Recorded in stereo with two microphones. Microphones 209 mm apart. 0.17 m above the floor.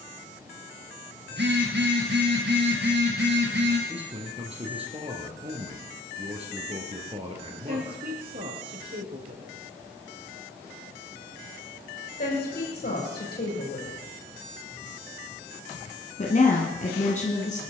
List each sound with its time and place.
1.3 s a phone buzzing: 55° right (ahead or behind), 3 m
3.9 s a man speaking: 30° right (ahead or behind), 2.5 m
7.7 s a woman speaking: 50° right (ahead or behind), 4 m
12.2 s a woman speaking: 50° left (ahead or behind), 8 m
16.2 s a woman speaking: 35° left (ahead or behind), 1.4 m